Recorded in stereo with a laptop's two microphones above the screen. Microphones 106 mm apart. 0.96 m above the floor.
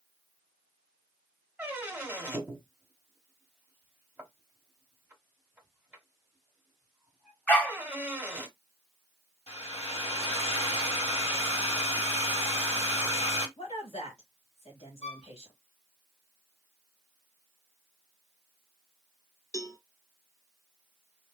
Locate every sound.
1.6 s a squeak: 10° right (ahead or behind), 1.4 m
7.5 s a dog barking: 15° left (ahead or behind), 0.8 m
9.5 s a hair dryer: 80° left, 2 m
13.6 s a woman speaking: 70° left (ahead or behind), 2 m
15.0 s a violin: 70° left (ahead or behind), 2 m
19.5 s a cowbell: 30° left (ahead or behind), 0.6 m